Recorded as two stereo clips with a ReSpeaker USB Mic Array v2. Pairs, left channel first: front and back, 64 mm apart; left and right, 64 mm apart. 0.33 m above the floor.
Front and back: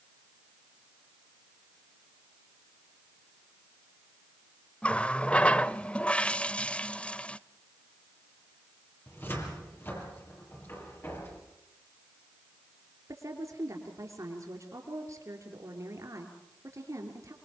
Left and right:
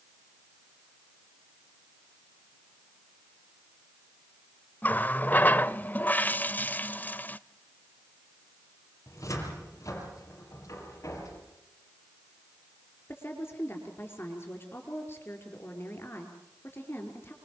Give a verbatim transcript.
But Zeb was conducted by signs which, although obscure to the ordinary eye, were to him intelligible.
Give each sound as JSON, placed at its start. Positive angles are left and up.
{"t": 4.8, "sound": "a running tap", "azimuth_deg": 55, "distance_m": 0.6}
{"t": 9.1, "sound": "a cupboard door", "azimuth_deg": 55, "distance_m": 6.5}
{"t": 13.1, "sound": "a woman speaking", "azimuth_deg": 145, "distance_m": 5.5}